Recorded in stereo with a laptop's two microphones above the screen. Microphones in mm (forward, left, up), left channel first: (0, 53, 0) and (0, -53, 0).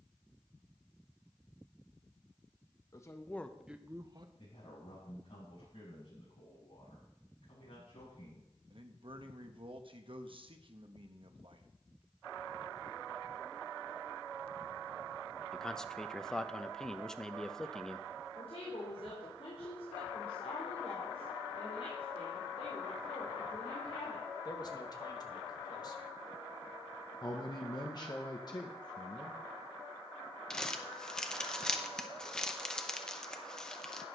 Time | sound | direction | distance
2.9 | a man speaking | 30° left (ahead or behind) | 1.1 m
4.4 | a man speaking | 70° left (ahead or behind) | 6 m
8.7 | a man speaking | 55° right (ahead or behind) | 1.0 m
15.5 | a man speaking | 5° left (ahead or behind) | 0.7 m
18.4 | a woman speaking | 65° left (ahead or behind) | 2.5 m
24.4 | a man speaking | 40° left (ahead or behind) | 1.0 m
27.2 | a man speaking | 40° left (ahead or behind) | 1.0 m
30.5 | crumpling | 5° left (ahead or behind) | 0.9 m